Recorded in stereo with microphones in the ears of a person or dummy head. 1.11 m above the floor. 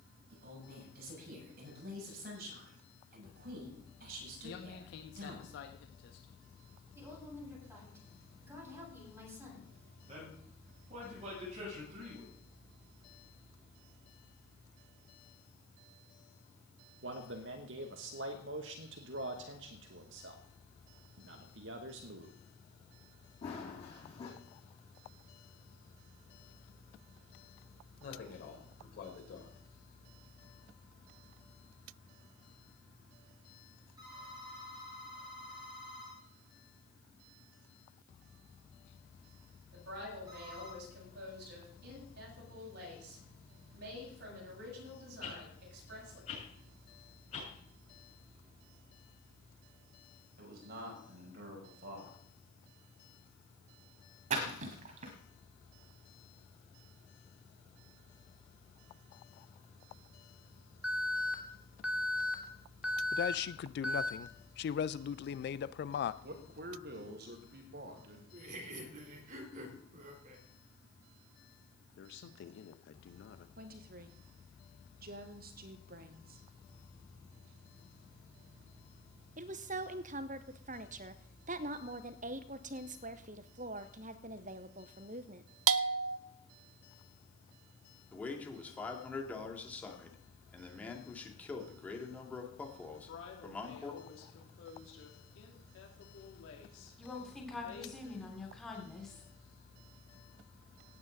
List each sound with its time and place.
0.3 s a woman speaking: 60° right (ahead or behind), 7 m
4.4 s a man speaking: 65° left (ahead or behind), 1.5 m
7.0 s a woman speaking: 15° right (ahead or behind), 8.5 m
10.1 s a man speaking: 40° right (ahead or behind), 7 m
17.0 s a man speaking: 70° right (ahead or behind), 1.1 m
23.4 s running footsteps: 35° left (ahead or behind), 3.5 m
28.0 s a man speaking: 55° left (ahead or behind), 3.5 m
34.0 s a phone ringing: 25° right (ahead or behind), 7.5 m
39.7 s a woman speaking: 65° right (ahead or behind), 7.5 m
45.2 s a whoosh: 40° left (ahead or behind), 6 m
50.4 s a man speaking: 65° right (ahead or behind), 5.5 m
54.3 s a splash: 35° right (ahead or behind), 1.4 m
60.8 s an alarm: 10° right (ahead or behind), 1.8 m
63.1 s a man speaking: 50° left (ahead or behind), 0.5 m
66.2 s a man speaking: 55° right (ahead or behind), 1.7 m
68.3 s laughter: 50° right (ahead or behind), 3.5 m
72.0 s a man speaking: 70° left (ahead or behind), 0.9 m
73.6 s a woman speaking: 50° right (ahead or behind), 1.0 m
79.4 s a woman speaking: 35° right (ahead or behind), 0.6 m
85.7 s a bell: 75° right (ahead or behind), 0.7 m
88.1 s a man speaking: 10° left (ahead or behind), 2 m
92.9 s a woman speaking: 80° left, 2.5 m
97.0 s a woman speaking: centre (ahead or behind), 2.5 m